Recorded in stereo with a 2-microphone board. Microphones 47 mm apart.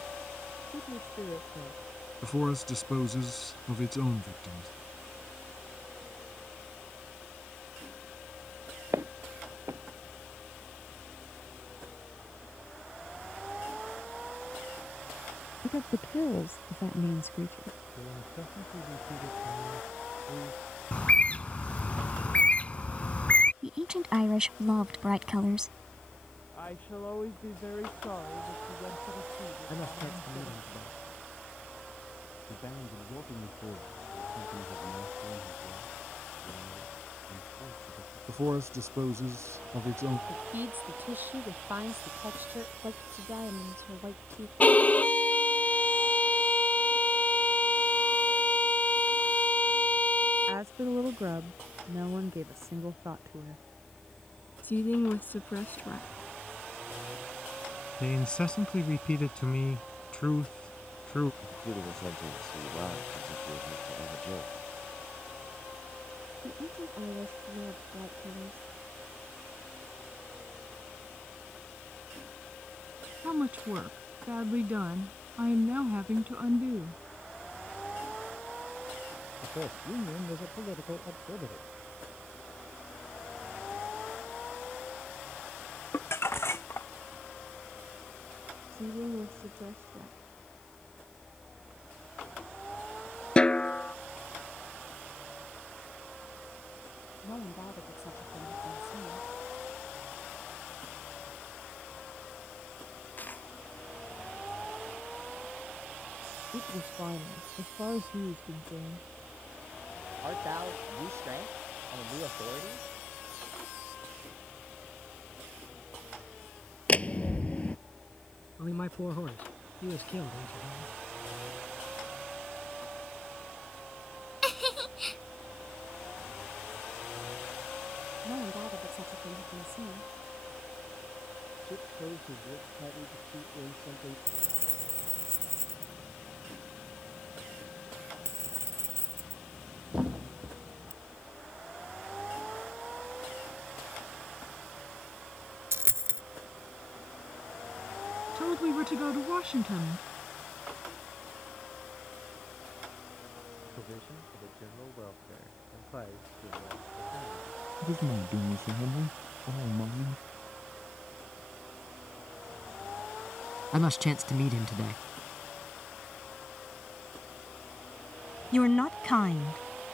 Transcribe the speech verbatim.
The forest disposes of its own victims. Pick up the pills of that main creature. The ancient Irish loved bright colors. I shall always be very sorry that you went to the sea. I must try to meet him today. The bands of walking before something that must be the forest disposes of its own. It feeds the tissue, refines the texture, flexes the diamonds or white teeth. As for the little grub, no one gave a single thought to her. Seething with suppressed wrath. They incessantly repeated to me, truth, truth. Including a sentence you laughed as if you had to have a joke. The ancient Irish loved bright colors. How much work, badly done, I am now having to undo. The First Union was a political absurdity. Seething with suppressed wrath. No one bothered with such a thing as being seen. It was final, as far as he was concerned. Art thou new strength and a new authority? Only my poor horse. He was killed, ain't No one bothered that such a thing had been seen. Chip closed his lips tightly to keep in something. Told we were to go to Washington. Provision for the general welfare implies general security. It is my doing, Sir Henry. All mine. I must chance to meet him today. You are not kind.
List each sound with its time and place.
0.7 s a woman speaking: 85° left
2.2 s a man speaking: 5° left (ahead or behind)
8.9 s footsteps: 80° right
15.6 s a woman speaking: 55° left (ahead or behind)
18.0 s a man speaking: 40° left (ahead or behind)
20.9 s a bird: 30° left (ahead or behind)
23.6 s a woman speaking: 15° right (ahead or behind)
26.5 s a woman speaking: 35° left (ahead or behind)
29.7 s a man speaking: 85° left
32.5 s a man speaking: 70° left (ahead or behind)
38.3 s a man speaking: 75° right (ahead or behind)
40.3 s a woman speaking: 45° right (ahead or behind)
42.8 s a woman speaking: 65° right (ahead or behind)
44.6 s a violin: 30° left (ahead or behind)
50.5 s a woman speaking: 80° right
54.6 s a woman speaking: 45° left (ahead or behind)
58.0 s a man speaking: 20° left (ahead or behind)
61.4 s a man speaking: 10° left (ahead or behind)
66.4 s a woman speaking: 55° right (ahead or behind)
73.2 s a woman speaking: 35° right (ahead or behind)
79.4 s a man speaking: centre (ahead or behind)
85.9 s crumpling: 60° left (ahead or behind)
88.7 s a woman speaking: 60° right (ahead or behind)
93.4 s a snare drum: 20° left (ahead or behind)
97.2 s a woman speaking: 80° left
103.2 s a dropped coin: 40° left (ahead or behind)
106.5 s a woman speaking: 30° right (ahead or behind)
110.2 s a man speaking: 75° right (ahead or behind)
116.9 s a door slam: 30° left (ahead or behind)
118.6 s a man speaking: 40° left (ahead or behind)
124.4 s a giggle: 5° left (ahead or behind)
128.2 s a woman speaking: 55° right (ahead or behind)
131.6 s a man speaking: 20° left (ahead or behind)
134.3 s keys jangling: 75° right (ahead or behind)
139.9 s a thud: 20° right (ahead or behind)
145.7 s a dropped coin: 65° right (ahead or behind)
148.3 s a woman speaking: 20° right (ahead or behind)
153.8 s a man speaking: 30° left (ahead or behind)
157.8 s a man speaking: 65° right (ahead or behind)
163.7 s a man speaking: 5° right (ahead or behind)
168.5 s a woman speaking: 20° left (ahead or behind)